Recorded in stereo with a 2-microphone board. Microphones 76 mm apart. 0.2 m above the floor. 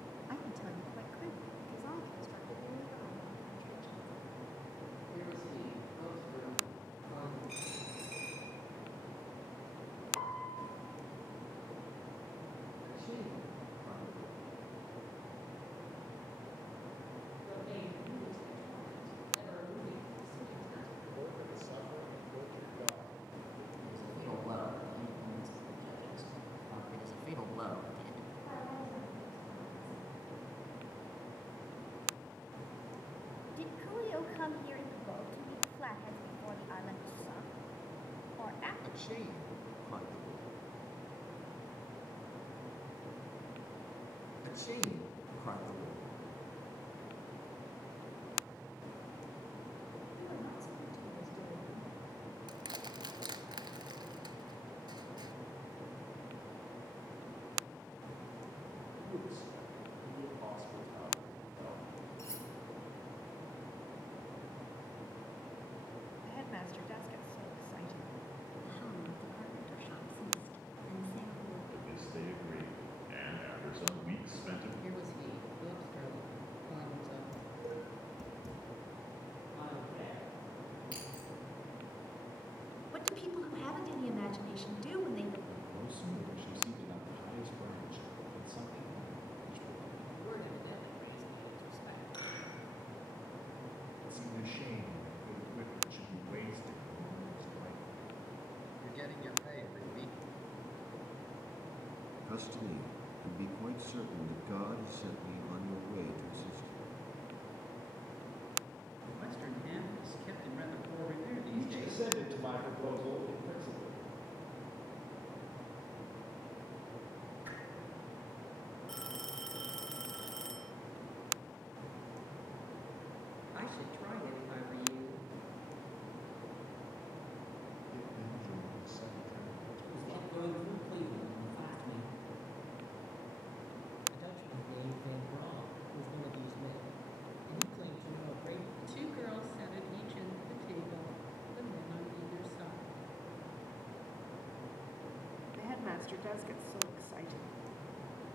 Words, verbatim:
I can tell you quite quickly because I constructed the new home. Here's the host room. Achievement. The main route to torment and are moving to the city tent. Work of the suffering and good through God. There's a fatal blow at the independence of the judges. Uh, it is a fatal blow at the independence. Did Coolio come here in the boat to meet flatheads before the island was sunk? Or after? A chain, my lord. A chain, cried the lord. You are not supposed to be doing. Oops, the impossible tower. The headmaster does get so excited. The hum of the carpenter shop ceased, and Sam woke. To this they agreed, and after some weeks spent in here was he, Philip Sterling, calling himself. I'm there. What do people who haven't any imagination do when they... No sooner she seated on the highest branch than something happened which would word evidently raised the respect. It seemed a shame that equipment should be wasted when one was right. You're getting your pay every week. Trust me, and be quite certain that God has sent me on your way to assist you. The Western half is kept in rather poor repair these days. You consented to my proposal in principle. I should try it if I were you. It enjoyed the cemetery. It was kept going through Cleveland and fast me. The Dutchman named Van Braun was one of these men, and he claimed to know a great. Two girls sat at each end of the table, the men on either side. The headmaster does get so excited.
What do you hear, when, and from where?
0.3 s a woman speaking: 25° right (ahead or behind), 1.3 m; by 4.2 s 75° left (ahead or behind), 4.5 m
5.1 s a man speaking: 75° left (ahead or behind), 9.5 m
7.5 s a dropped coin: 5° right (ahead or behind), 6 m
10.2 s a piano: centre (ahead or behind), 2 m
12.8 s a man speaking: 20° right (ahead or behind), 2 m
17.4 s a woman speaking: centre (ahead or behind), 8 m
21.1 s a man speaking: 45° right (ahead or behind), 3.5 m
23.8 s a man speaking: 45° right (ahead or behind), 6.5 m
26.9 s a man speaking: centre (ahead or behind), 1.5 m
28.4 s a woman speaking: 40° left (ahead or behind), 8.5 m
33.6 s a woman speaking: 25° left (ahead or behind), 1.0 m
38.8 s a man speaking: 10° left (ahead or behind), 1.5 m
44.4 s a man speaking: 40° left (ahead or behind), 1.9 m
50.2 s a woman speaking: 55° left (ahead or behind), 3.5 m
52.5 s crushing: 80° right, 0.7 m
59.0 s a man speaking: 30° right (ahead or behind), 6 m
62.2 s cutlery clinking: 40° left (ahead or behind), 2.5 m
66.2 s a woman speaking: 15° left (ahead or behind), 1.4 m
68.6 s a woman speaking: 20° left (ahead or behind), 1.9 m
71.7 s a man speaking: 15° right (ahead or behind), 3 m
74.8 s a man speaking: 5° right (ahead or behind), 4 m
77.3 s dishes clattering: 50° right (ahead or behind), 7 m
79.5 s a man speaking: 5° left (ahead or behind), 5.5 m
80.9 s scissors: 85° left, 8 m
82.9 s a woman speaking: 10° left (ahead or behind), 2 m
85.5 s a man speaking: 20° right (ahead or behind), 4.5 m
90.1 s a man speaking: 55° left (ahead or behind), 2.5 m
92.1 s a rattle: 75° left (ahead or behind), 4 m
94.1 s a man speaking: 20° right (ahead or behind), 3.5 m
98.8 s a man speaking: 15° left (ahead or behind), 1.2 m
102.2 s a man speaking: 35° right (ahead or behind), 1.6 m
109.1 s a man speaking: 15° right (ahead or behind), 3.5 m
111.5 s a man speaking: 15° right (ahead or behind), 6.5 m
117.5 s a whoosh: 25° right (ahead or behind), 2 m
118.9 s a phone ringing: 5° left (ahead or behind), 0.7 m
123.5 s a woman speaking: 25° right (ahead or behind), 3 m
127.9 s a man speaking: 55° left (ahead or behind), 3.5 m
129.8 s a man speaking: 75° left (ahead or behind), 6 m
134.1 s a man speaking: 50° left (ahead or behind), 3 m
138.8 s a woman speaking: 5° right (ahead or behind), 3 m
145.6 s a woman speaking: 25° right (ahead or behind), 1.2 m